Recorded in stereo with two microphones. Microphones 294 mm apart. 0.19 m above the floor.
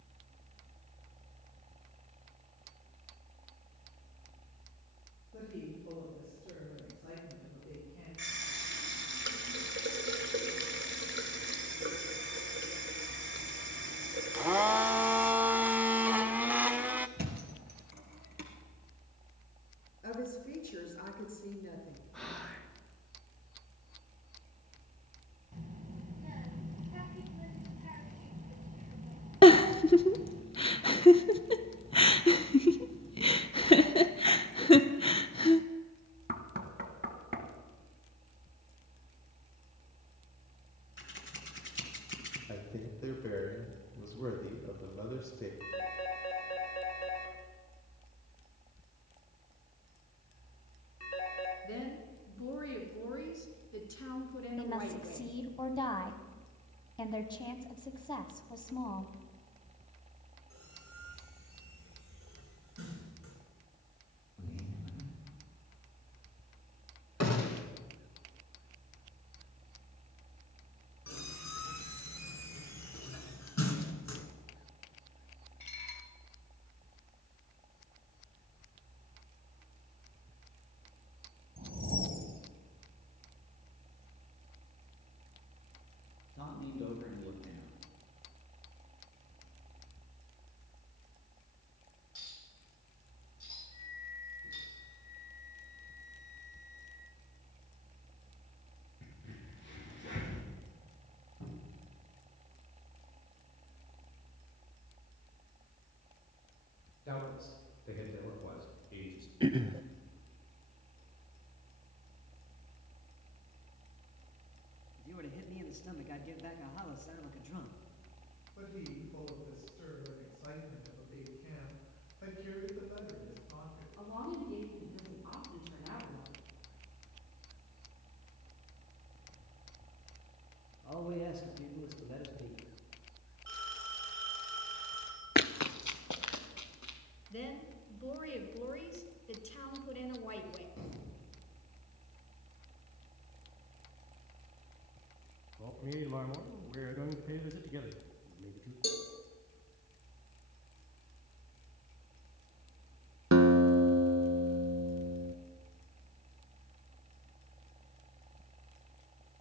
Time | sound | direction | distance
5.3 | a woman speaking | 40° left (ahead or behind) | 8.5 m
8.2 | a running tap | 40° right (ahead or behind) | 1.5 m
14.3 | a blender | 5° right (ahead or behind) | 0.6 m
17.2 | a thud | 35° right (ahead or behind) | 2 m
20.0 | a woman speaking | 30° left (ahead or behind) | 3 m
22.1 | whispering | centre (ahead or behind) | 2.5 m
25.5 | a child speaking | 25° right (ahead or behind) | 1.1 m
29.4 | a giggle | 20° left (ahead or behind) | 0.6 m
36.3 | knocking | 35° right (ahead or behind) | 1.3 m
41.0 | scissors | 40° left (ahead or behind) | 1.7 m
42.5 | a man speaking | 10° left (ahead or behind) | 4.5 m
45.6 | a phone ringing | 60° left (ahead or behind) | 3 m
51.6 | a woman speaking | 60° left (ahead or behind) | 3 m
54.6 | a woman speaking | 15° left (ahead or behind) | 1.2 m
60.5 | a squeak | 50° right (ahead or behind) | 3.5 m
64.4 | breathing | 15° left (ahead or behind) | 7 m
67.2 | a gunshot | 60° left (ahead or behind) | 1.8 m
71.1 | a squeak | 65° left (ahead or behind) | 1.6 m
75.6 | dishes clattering | 25° left (ahead or behind) | 2 m
81.6 | a whoosh | 30° right (ahead or behind) | 2.0 m
86.4 | a man speaking | 40° left (ahead or behind) | 5 m
92.2 | a clink | 50° left (ahead or behind) | 7.5 m
93.7 | a flute | 80° left | 6 m
99.0 | a crack | 40° left (ahead or behind) | 5.5 m
101.4 | a cupboard door | 70° left (ahead or behind) | 7.5 m
107.0 | a man speaking | 30° left (ahead or behind) | 7.5 m
109.4 | throat clearing | 15° right (ahead or behind) | 0.8 m
115.0 | a man speaking | 25° left (ahead or behind) | 1.7 m
118.6 | a woman speaking | 60° left (ahead or behind) | 10 m
124.0 | a woman speaking | 50° left (ahead or behind) | 8 m
130.8 | a man speaking | 70° left (ahead or behind) | 4.5 m
133.5 | a phone ringing | 65° left (ahead or behind) | 3 m
135.3 | running footsteps | 30° left (ahead or behind) | 0.6 m
137.3 | a woman speaking | 20° left (ahead or behind) | 2 m
140.8 | a thud | 50° left (ahead or behind) | 8.5 m
145.6 | a man speaking | 10° right (ahead or behind) | 1.1 m
148.8 | a cowbell | 60° left (ahead or behind) | 2.5 m
153.3 | a guitar | 70° right (ahead or behind) | 0.8 m